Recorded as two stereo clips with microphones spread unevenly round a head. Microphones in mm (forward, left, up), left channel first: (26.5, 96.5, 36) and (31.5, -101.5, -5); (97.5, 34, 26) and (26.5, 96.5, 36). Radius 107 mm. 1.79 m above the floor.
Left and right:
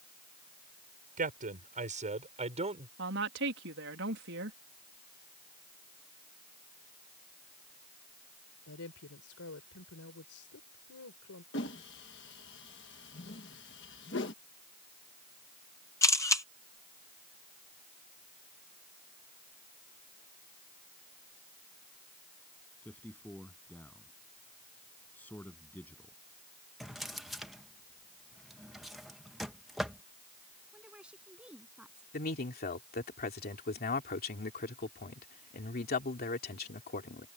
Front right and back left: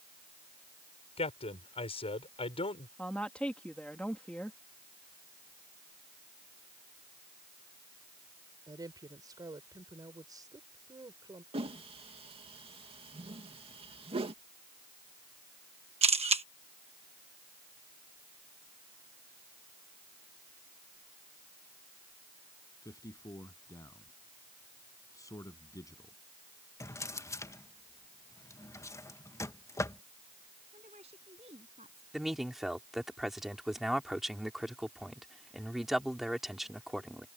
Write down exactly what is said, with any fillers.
Captain, I said, I don't... I'll not take you there, don't fear. That impudent Scarlet Pimpernel would slip through a clump... fifty-four down. Sort of digital. Wonder where she can be, thought. The meeting felt that the president was now approaching the critical point and redoubled their attention accordingly.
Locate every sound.
1.2 s a man speaking: 40° right; by 2.9 s 25° right
3.0 s a woman speaking: 130° right
8.7 s a woman speaking: 95° left
11.5 s a whoosh: 125° left
16.0 s a camera shutter: 165° left
22.8 s a man speaking: 10° left
26.8 s a drawer: 10° left
30.7 s a woman speaking: 175° right
32.1 s a man speaking: 50° left